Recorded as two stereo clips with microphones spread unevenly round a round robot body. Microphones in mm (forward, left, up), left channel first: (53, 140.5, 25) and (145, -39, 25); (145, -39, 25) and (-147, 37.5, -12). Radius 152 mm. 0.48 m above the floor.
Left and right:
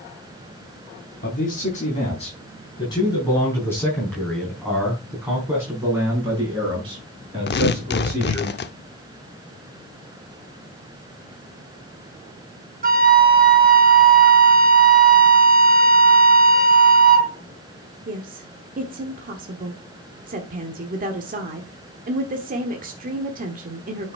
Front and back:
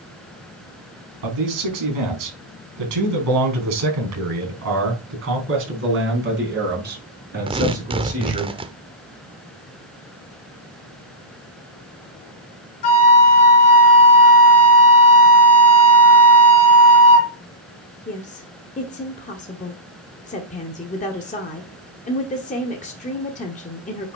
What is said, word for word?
Of these six events, the two that belong to the second period are the conquest of the land by the Arabs and subsequent seizure Yes, it's impossible, said Pansy without a sigh, and with the same extreme attention in her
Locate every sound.
1.2 s a man speaking: straight behind, 4.5 m; by 8.5 s 125° right, 5.5 m
7.5 s tearing paper: 100° left, 0.7 m
12.8 s a flute: 20° right, 3 m
18.1 s a woman speaking: 80° right, 1.2 m